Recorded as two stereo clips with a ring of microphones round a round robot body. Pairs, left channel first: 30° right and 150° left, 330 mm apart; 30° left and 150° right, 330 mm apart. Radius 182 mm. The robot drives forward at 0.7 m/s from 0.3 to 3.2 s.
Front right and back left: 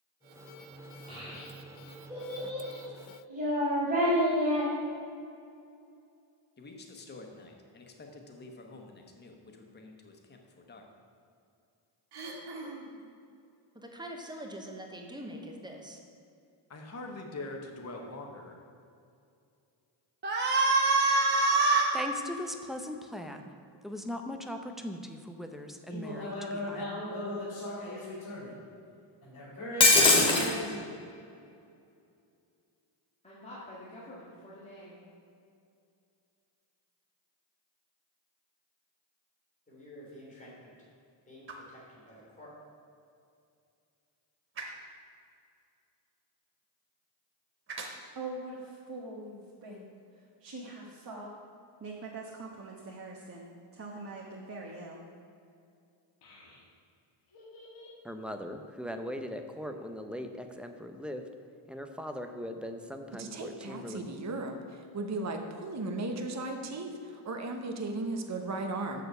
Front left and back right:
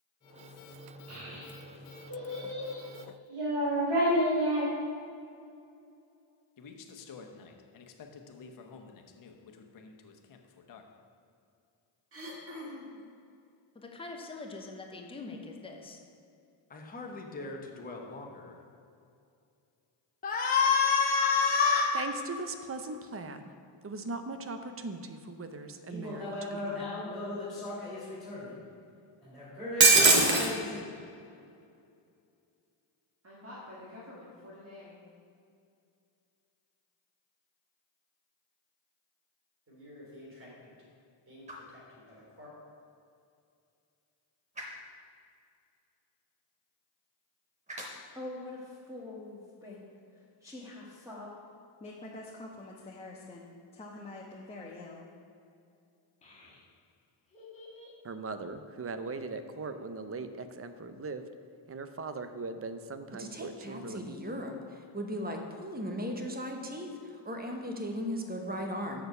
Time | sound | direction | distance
1.1 | a child speaking | 105° right | 1.3 m
6.6 | a man speaking | 25° left | 1.1 m
12.1 | throat clearing | 160° left | 1.4 m
13.8 | a woman speaking | 85° left | 1.1 m
16.7 | a man speaking | 25° right | 1.2 m
20.2 | a shout | 95° left | 0.7 m
21.9 | a woman speaking | 120° right | 0.7 m
25.9 | a man speaking | 70° right | 3 m
29.8 | breaking glass | 100° right | 0.6 m
33.2 | a woman speaking | 100° right | 1.6 m
39.7 | a man speaking | 100° right | 3.5 m
41.5 | a whoosh | 160° left | 0.6 m
48.1 | a woman speaking | 130° left | 1.4 m
51.8 | a woman speaking | 100° left | 0.9 m
56.2 | a child speaking | 40° right | 1.6 m
58.0 | a man speaking | 125° right | 0.6 m
63.1 | a woman speaking | 155° left | 1.0 m